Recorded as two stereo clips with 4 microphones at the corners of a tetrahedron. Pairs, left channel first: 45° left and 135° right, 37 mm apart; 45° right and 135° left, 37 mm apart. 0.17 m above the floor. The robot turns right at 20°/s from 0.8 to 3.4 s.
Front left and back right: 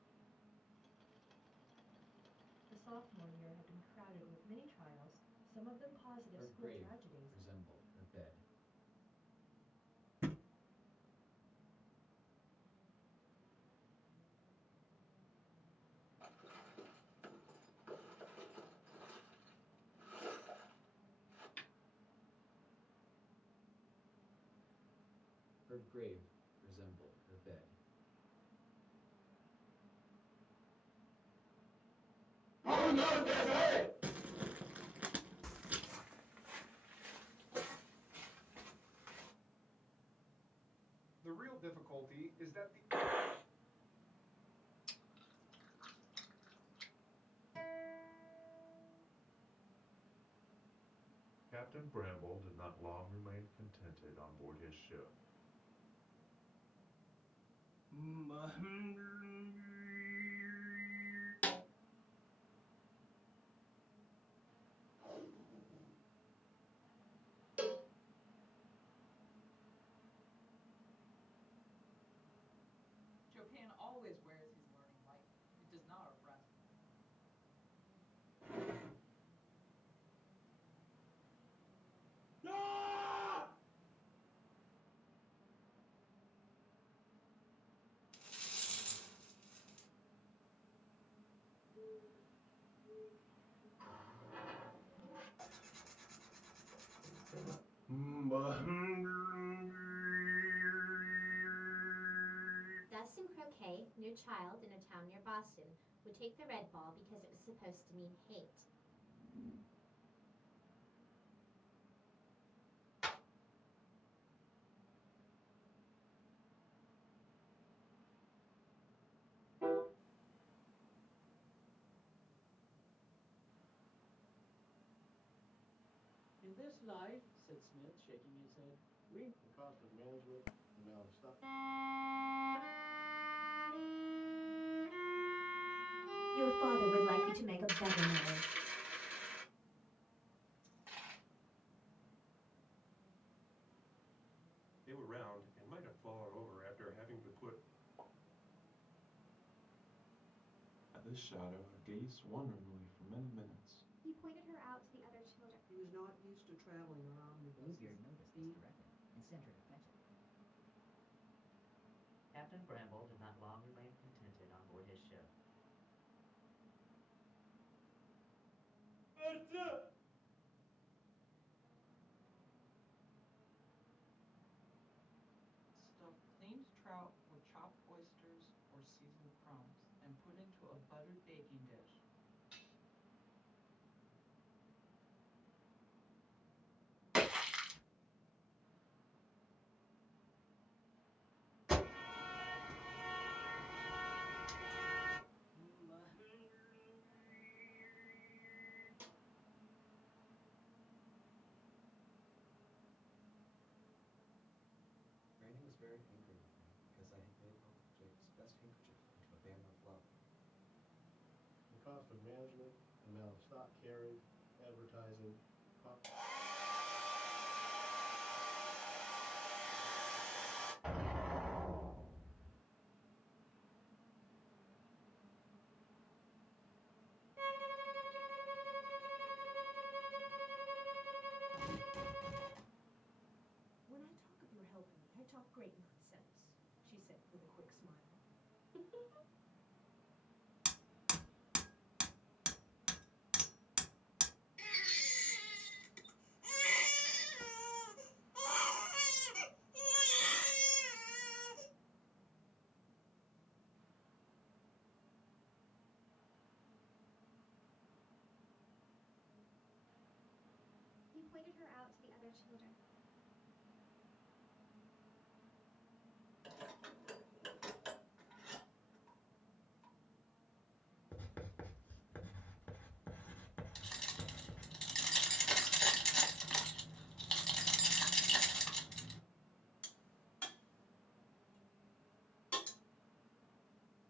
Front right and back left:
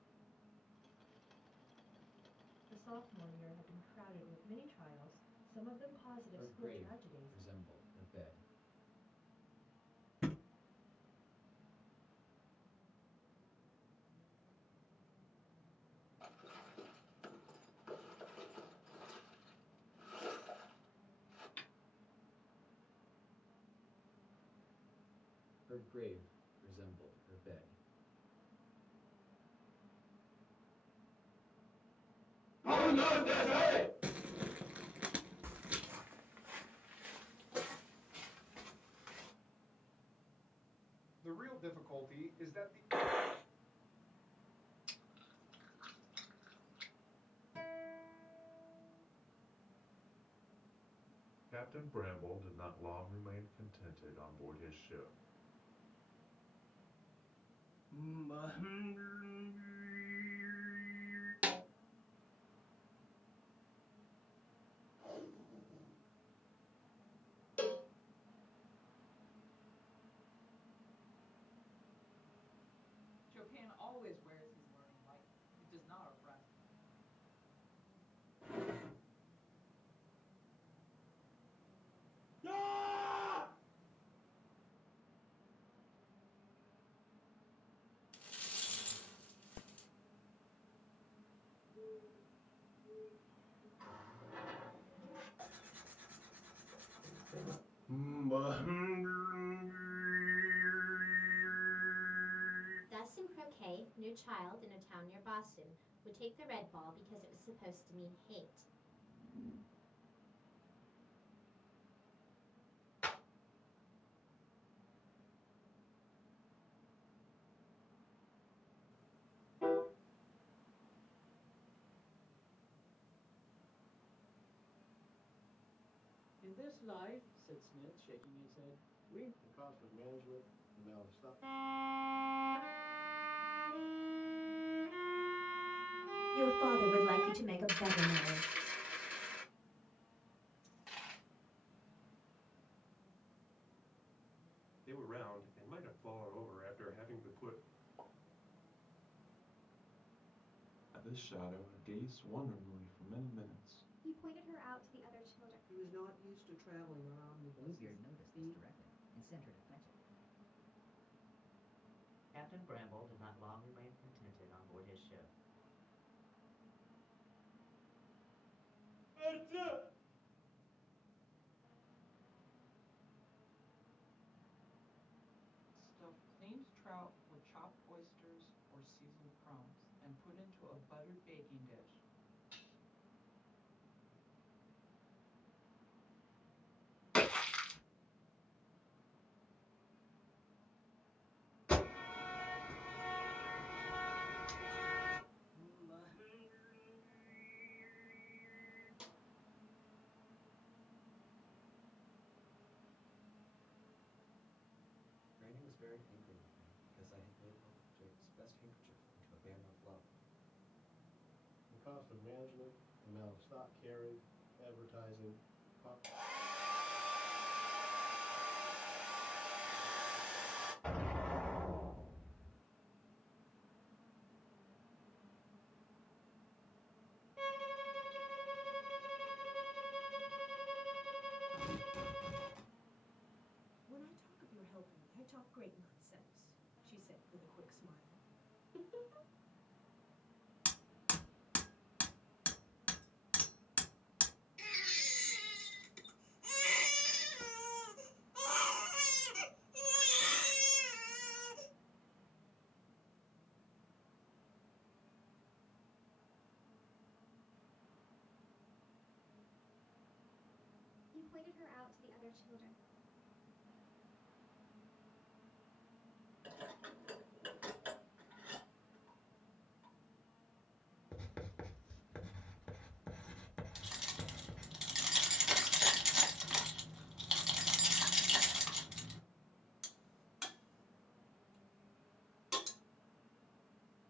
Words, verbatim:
The sophomore year had been crowded with many trials, some of them positive Her school grave tragedies. resembled her bed. Her grave resembled her bed. The real difficulty is that the Captain Bramble did not long remain contented on board his ship. Chopin always wears his learning white. It does not arrest him. Dustin Croquet, new child in a town near Boston, would take the red ball because it was supposed to mean hate. In this life, said Smith, shaking his head, we, the conflict management, and now the stuff. Your father would like you to make a better marriage. They were round and might have fallen over after having to put. At this shadow, I gazed wonderingly for many minutes. He pointed her out to the other children. He was not used to traveling on omnibus. Bluebeard noticed this directly and sent her to fetch it. Captain Bramble did not long remain contented on board his ship. That's it! Stuff cleaned trout with chopped oysters or seasoned crumbs and put into a buttered baking dish. Granny was very angry with me because I had made Uncle Jake's best handkerchief into a banner of love. The cost of management, the amount of stock carried, advertising, cost. When I talk of your helping me, I talk great nonsense, she said with a quick smile. He pointed her out to the other children.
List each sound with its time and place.
2.7 s a woman speaking: 70° right, 1.7 m; by 7.3 s 55° right, 1.7 m
6.4 s a man speaking: 105° right, 1.4 m
10.2 s a thud: 140° right, 0.9 m
16.2 s dishes clattering: 155° right, 2 m
21.6 s a snare drum: straight ahead, 0.6 m
25.7 s a man speaking: 160° left, 1.8 m
32.6 s a shout: 60° right, 1.2 m
34.0 s crumpling: straight behind, 0.5 m
35.4 s footsteps: 130° left, 0.6 m; by 39.3 s 155° right, 2 m
41.2 s a man speaking: 155° right, 2.5 m
42.9 s a gunshot: 140° right, 1.4 m
44.9 s chewing: 115° left, 1.5 m
47.5 s a guitar: 155° left, 1.9 m
51.5 s a man speaking: 175° right, 1.5 m
57.9 s singing: 75° right, 0.7 m
61.4 s a snare drum: 85° left, 0.5 m
65.0 s tape being pulled: 155° right, 2.0 m
67.6 s a cowbell: 85° right, 0.6 m
73.3 s a woman speaking: 40° right, 1.2 m
78.4 s a drawer: 170° right, 1.8 m
82.4 s a scream: 170° right, 1.9 m
88.1 s a rattle: 10° right, 0.9 m
91.8 s a bird: 165° right, 1.6 m
93.8 s a running tap: 175° right, 1.4 m
95.4 s tearing paper: 135° left, 1.2 m
97.9 s singing: 165° right, 1.4 m
102.9 s a woman speaking: 155° right, 2 m
108.9 s a whoosh: 160° left, 1.7 m
113.0 s a clap: 55° right, 1.4 m
119.6 s a piano: 160° right, 1.4 m
126.4 s a man speaking: 10° left, 1.1 m
129.4 s a man speaking: 5° left, 1.1 m
131.4 s a violin: 160° left, 1.6 m
136.3 s a woman speaking: 150° right, 1.9 m
137.7 s a dropped coin: straight behind, 1.5 m
140.6 s a dropped coin: 140° right, 1.0 m
144.9 s a man speaking: 45° right, 1.3 m
148.0 s a pop: 160° right, 1.0 m
150.9 s a man speaking: 85° right, 1.3 m
154.0 s a woman speaking: 170° right, 1.9 m
155.7 s a woman speaking: 175° right, 2 m
157.5 s a man speaking: 45° right, 1.9 m
162.3 s a man speaking: 80° left, 1.0 m
169.2 s a scream: 165° right, 2 m
175.8 s a woman speaking: 25° right, 1.3 m
182.5 s dishes clattering: 165° left, 1.7 m
187.2 s a splash: 85° right, 0.5 m
191.7 s an alarm: 65° right, 1.3 m
195.5 s singing: 40° left, 1.1 m
199.0 s a snare drum: 160° right, 1.2 m
205.4 s a man speaking: 175° right, 1.8 m
211.7 s a man speaking: 170° left, 2 m
216.0 s a hair dryer: 105° left, 1.2 m
220.8 s an explosion: 75° right, 1.5 m
227.4 s a violin: 155° right, 0.5 m
231.5 s tearing paper: 165° left, 0.7 m
233.9 s a woman speaking: 170° right, 1.2 m
238.7 s laughter: 175° right, 2 m
240.7 s hammering: 75° right, 0.7 m
244.6 s a baby crying: 10° left, 0.8 m
261.1 s a woman speaking: 175° left, 1.6 m
266.4 s dishes clattering: 150° left, 1.4 m
271.1 s writing: 15° left, 0.7 m
273.8 s keys jangling: 95° left, 0.7 m
279.8 s a crack: 60° left, 1.2 m